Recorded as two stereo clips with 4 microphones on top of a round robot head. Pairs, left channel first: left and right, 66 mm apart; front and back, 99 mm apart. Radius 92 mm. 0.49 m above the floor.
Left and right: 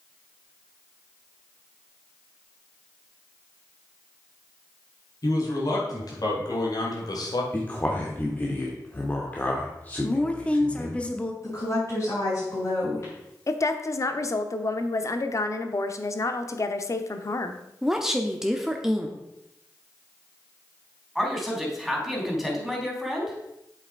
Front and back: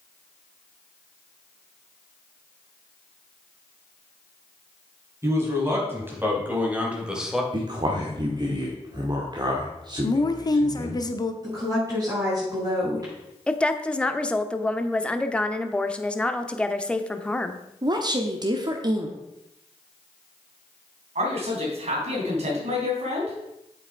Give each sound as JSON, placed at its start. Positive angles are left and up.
{"t": 5.2, "sound": "a man speaking", "azimuth_deg": 115, "distance_m": 4.5}
{"t": 7.5, "sound": "a man speaking", "azimuth_deg": 150, "distance_m": 1.8}
{"t": 10.0, "sound": "a woman speaking", "azimuth_deg": 25, "distance_m": 1.1}
{"t": 11.4, "sound": "a woman speaking", "azimuth_deg": 125, "distance_m": 5.0}
{"t": 13.5, "sound": "a woman speaking", "azimuth_deg": 75, "distance_m": 0.9}
{"t": 17.8, "sound": "a woman speaking", "azimuth_deg": -170, "distance_m": 1.0}
{"t": 21.1, "sound": "a man speaking", "azimuth_deg": 180, "distance_m": 4.0}